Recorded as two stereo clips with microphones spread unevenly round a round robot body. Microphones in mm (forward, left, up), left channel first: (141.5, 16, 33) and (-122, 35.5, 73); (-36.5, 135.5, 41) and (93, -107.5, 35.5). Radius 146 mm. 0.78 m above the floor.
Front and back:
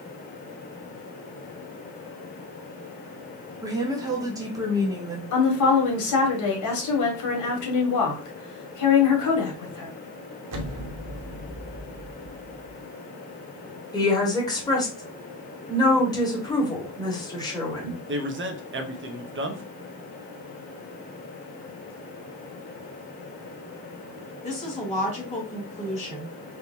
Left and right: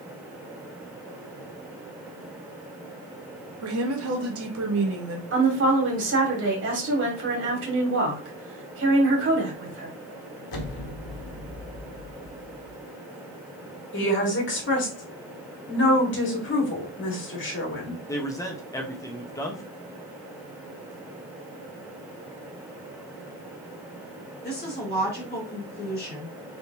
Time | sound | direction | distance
3.6 | a woman speaking | 105° right | 1.3 m
5.3 | a woman speaking | 15° right | 2 m
10.5 | an explosion | 140° left | 1.0 m
13.9 | a woman speaking | 70° left | 1.9 m
18.1 | a man speaking | 170° right | 0.9 m
24.4 | a woman speaking | 60° left | 3 m